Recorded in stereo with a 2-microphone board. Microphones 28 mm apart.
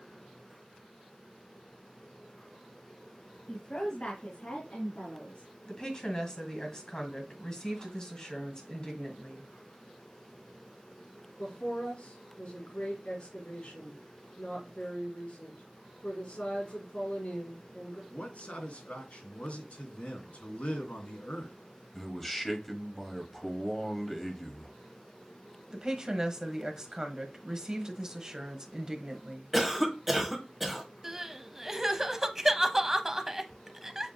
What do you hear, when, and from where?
3.5 s a woman speaking: 30° left (ahead or behind), 1.3 m; by 5.5 s 70° left (ahead or behind), 3 m
5.7 s a woman speaking: 30° left (ahead or behind), 1.7 m
11.4 s a woman speaking: 60° left (ahead or behind), 3 m
18.1 s a man speaking: 60° left (ahead or behind), 3 m
21.9 s a man speaking: 10° left (ahead or behind), 1.2 m
25.7 s a woman speaking: 25° right (ahead or behind), 1.0 m
29.5 s a cough: 10° right (ahead or behind), 1.4 m
31.0 s crying: 15° right (ahead or behind), 0.5 m